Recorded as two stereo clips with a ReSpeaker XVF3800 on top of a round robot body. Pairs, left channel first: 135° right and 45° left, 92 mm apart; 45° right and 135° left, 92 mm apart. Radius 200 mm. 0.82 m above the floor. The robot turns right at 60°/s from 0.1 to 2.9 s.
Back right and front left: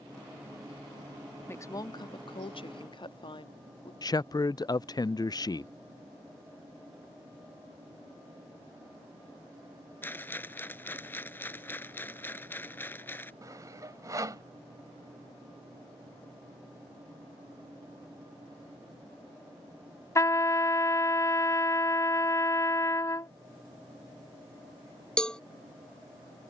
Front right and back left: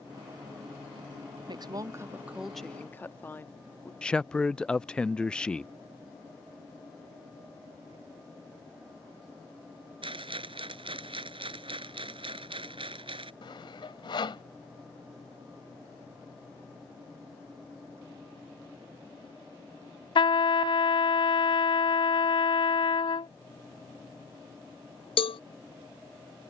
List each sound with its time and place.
1.5 s a woman speaking: 160° left; by 3.9 s 115° right
4.0 s a man speaking: 120° right
10.0 s a rattle: 155° left
13.4 s sawing: 10° right
20.1 s a trumpet: 75° right
25.2 s a cowbell: 55° right